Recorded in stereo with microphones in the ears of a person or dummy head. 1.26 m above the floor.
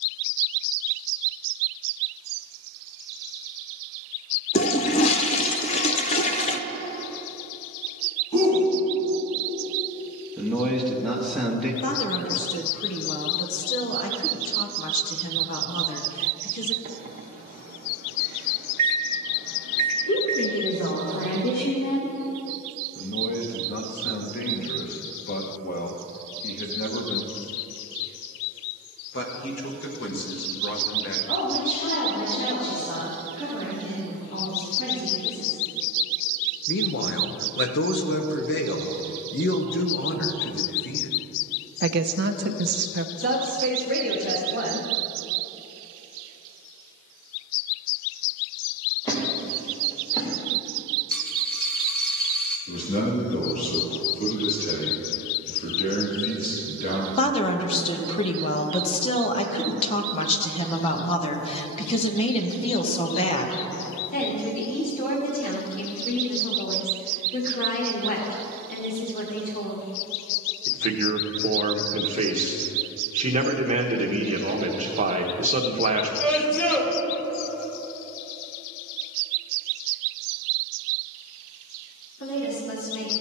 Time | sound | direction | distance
4.5 | a toilet flushing | 30° left (ahead or behind) | 0.5 m
8.3 | a shout | 30° left (ahead or behind) | 1.6 m
10.4 | a man speaking | centre (ahead or behind) | 1.2 m
11.8 | a woman speaking | 35° left (ahead or behind) | 0.9 m
16.9 | a microwave | 50° right (ahead or behind) | 0.8 m
20.1 | a woman speaking | 70° left (ahead or behind) | 1.4 m
22.9 | a man speaking | 50° left (ahead or behind) | 1.0 m
29.1 | a man speaking | 60° left (ahead or behind) | 1.3 m
31.3 | a woman speaking | 35° left (ahead or behind) | 2.5 m
36.7 | a man speaking | 50° left (ahead or behind) | 0.8 m
41.8 | a woman speaking | 65° right (ahead or behind) | 0.6 m
43.2 | a woman speaking | 45° right (ahead or behind) | 1.2 m
49.1 | a squeak | 20° left (ahead or behind) | 2.0 m
51.1 | a dropped coin | 5° left (ahead or behind) | 1.0 m
52.7 | a man speaking | 50° left (ahead or behind) | 3 m
57.2 | a woman speaking | 35° left (ahead or behind) | 1.0 m
64.1 | a woman speaking | 45° left (ahead or behind) | 1.7 m
70.7 | a man speaking | 40° right (ahead or behind) | 0.8 m
76.2 | a scream | 5° left (ahead or behind) | 2 m
82.2 | a woman speaking | 80° left | 2 m